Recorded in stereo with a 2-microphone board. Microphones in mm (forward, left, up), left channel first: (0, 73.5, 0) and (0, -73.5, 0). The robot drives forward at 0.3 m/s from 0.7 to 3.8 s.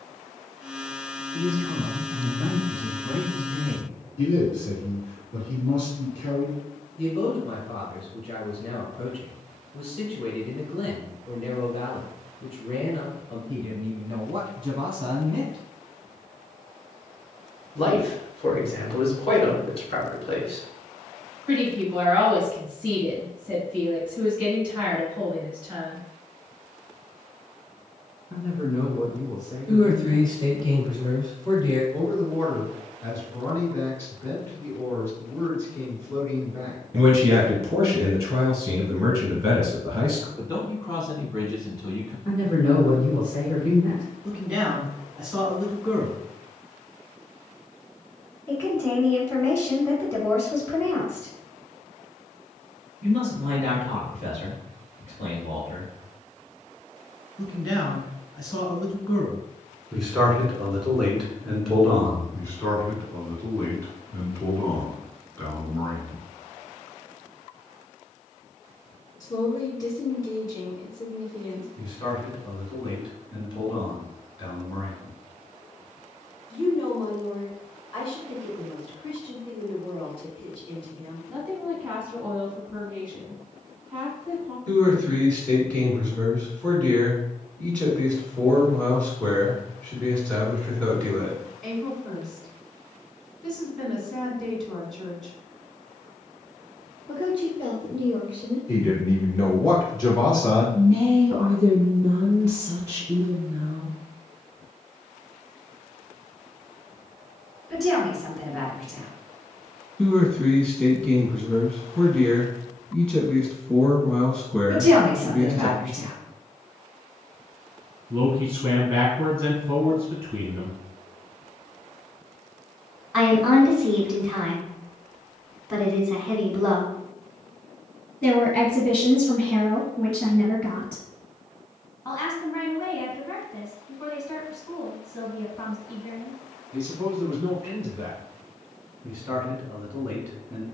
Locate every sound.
1.3 s a man speaking: 10° left (ahead or behind), 1.6 m; by 3.9 s 5° left (ahead or behind), 1.9 m
4.2 s a man speaking: 35° left (ahead or behind), 2.0 m
7.0 s a man speaking: 45° left (ahead or behind), 1.5 m
13.5 s a man speaking: 35° right (ahead or behind), 1.5 m
17.8 s a man speaking: 45° left (ahead or behind), 1.4 m
21.5 s a woman speaking: 10° right (ahead or behind), 1.6 m
28.3 s a man speaking: 25° left (ahead or behind), 1.6 m
29.7 s a man speaking: 35° left (ahead or behind), 1.9 m
31.9 s a man speaking: 15° left (ahead or behind), 1.8 m
36.9 s a man speaking: 20° right (ahead or behind), 1.6 m
40.4 s a man speaking: 30° left (ahead or behind), 1.3 m
42.2 s a man speaking: 35° left (ahead or behind), 1.6 m
44.2 s a man speaking: 5° right (ahead or behind), 1.6 m
48.5 s a woman speaking: 20° left (ahead or behind), 1.3 m
53.0 s a man speaking: 55° left (ahead or behind), 2.0 m
57.4 s a man speaking: 30° left (ahead or behind), 1.1 m
59.9 s a man speaking: centre (ahead or behind), 1.4 m
62.3 s a man speaking: 15° left (ahead or behind), 1.7 m
69.2 s a woman speaking: 25° left (ahead or behind), 1.8 m
71.8 s a man speaking: 35° left (ahead or behind), 1.6 m
76.5 s a woman speaking: 40° left (ahead or behind), 1.8 m
81.3 s a woman speaking: 10° right (ahead or behind), 1.7 m
84.7 s a man speaking: 10° left (ahead or behind), 1.7 m
91.6 s a woman speaking: centre (ahead or behind), 1.3 m
97.1 s a woman speaking: 30° left (ahead or behind), 1.5 m
98.7 s a man speaking: 30° left (ahead or behind), 1.4 m
100.7 s a woman speaking: 25° right (ahead or behind), 1.3 m
107.7 s a woman speaking: centre (ahead or behind), 1.6 m
110.0 s a man speaking: 10° left (ahead or behind), 1.2 m
114.7 s a woman speaking: 5° right (ahead or behind), 1.4 m
118.1 s a man speaking: 20° right (ahead or behind), 1.7 m
123.1 s a woman speaking: 5° right (ahead or behind), 1.1 m
128.2 s a woman speaking: 10° left (ahead or behind), 1.5 m
132.1 s a woman speaking: 25° left (ahead or behind), 1.1 m
136.7 s a man speaking: 20° right (ahead or behind), 1.3 m
139.0 s a man speaking: 15° right (ahead or behind), 1.1 m